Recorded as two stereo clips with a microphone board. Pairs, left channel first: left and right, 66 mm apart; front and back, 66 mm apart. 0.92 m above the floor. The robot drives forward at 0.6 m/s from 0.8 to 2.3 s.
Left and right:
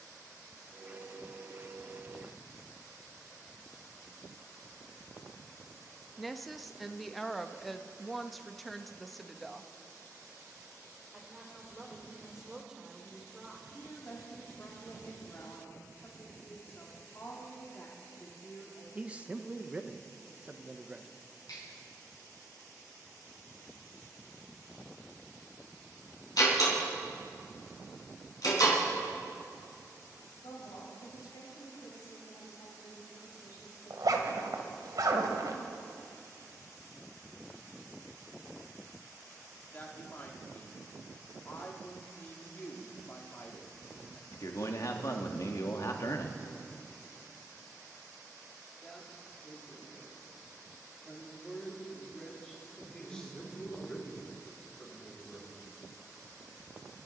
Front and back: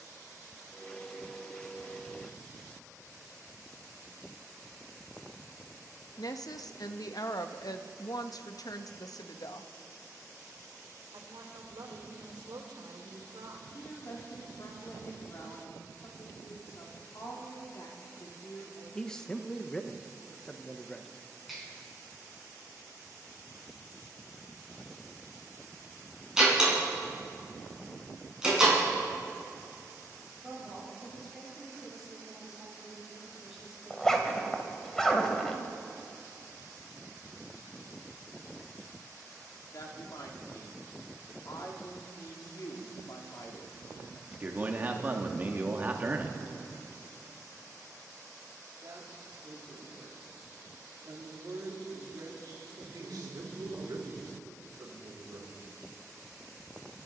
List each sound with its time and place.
6.2 s a woman speaking: straight ahead, 0.7 m
11.1 s a woman speaking: 175° right, 3 m
13.7 s a woman speaking: 35° left, 2 m
18.9 s a man speaking: 60° right, 0.7 m
21.5 s a finger snap: 90° left, 7 m
26.4 s a door slam: 100° left, 6 m
30.4 s a woman speaking: 95° left, 6.5 m
33.9 s a zipper: 80° right, 1.4 m
39.7 s a woman speaking: 30° left, 1.7 m
44.3 s a man speaking: 120° left, 1.3 m
48.8 s a woman speaking: 160° left, 2 m
52.9 s a man speaking: 160° left, 4 m